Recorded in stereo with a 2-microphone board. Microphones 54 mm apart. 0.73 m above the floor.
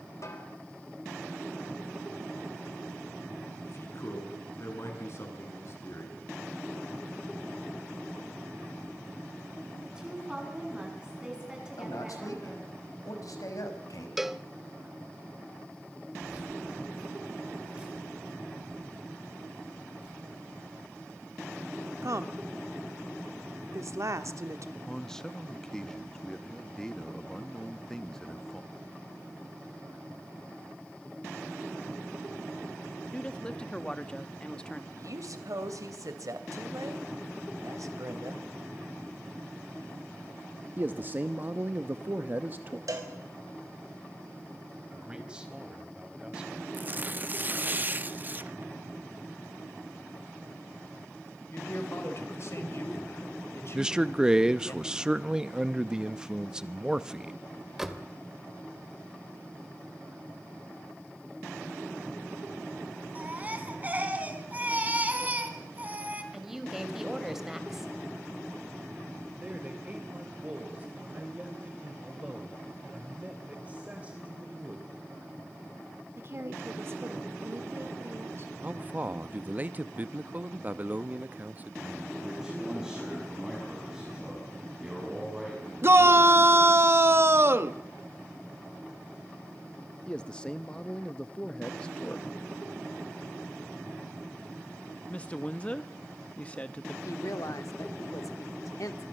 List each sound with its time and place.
0.2 s a snare drum: 60° left (ahead or behind), 3.5 m
3.6 s a man speaking: 50° left (ahead or behind), 7 m
9.8 s a woman speaking: 15° right (ahead or behind), 7.5 m
11.8 s a man speaking: 80° left, 5 m
14.2 s a cowbell: 5° right (ahead or behind), 0.9 m
16.2 s keys jangling: 20° right (ahead or behind), 7.5 m
22.0 s a woman speaking: 60° right (ahead or behind), 1.5 m
24.8 s a man speaking: 10° left (ahead or behind), 0.9 m
33.1 s a woman speaking: 15° left (ahead or behind), 1.1 m
34.9 s a woman speaking: 70° right (ahead or behind), 3 m
40.8 s a man speaking: 35° right (ahead or behind), 1.0 m
42.9 s a cowbell: 70° right (ahead or behind), 4.5 m
44.9 s a man speaking: 15° right (ahead or behind), 4.5 m
46.7 s tearing paper: 30° right (ahead or behind), 0.7 m
51.5 s a man speaking: 50° left (ahead or behind), 4.5 m
53.7 s a man speaking: 10° right (ahead or behind), 0.7 m
57.8 s a door slam: 5° right (ahead or behind), 2 m
63.1 s a baby crying: 30° right (ahead or behind), 3 m
66.3 s a woman speaking: 5° right (ahead or behind), 3 m
69.4 s a man speaking: 25° right (ahead or behind), 3 m
76.2 s a woman speaking: 45° right (ahead or behind), 2.0 m
78.6 s a man speaking: 30° right (ahead or behind), 0.8 m
82.2 s a man speaking: 10° right (ahead or behind), 7.5 m
85.8 s a shout: 45° right (ahead or behind), 1.0 m
90.1 s a man speaking: 20° left (ahead or behind), 0.5 m
95.1 s a woman speaking: 25° left (ahead or behind), 0.9 m
97.0 s a woman speaking: 75° left (ahead or behind), 1.4 m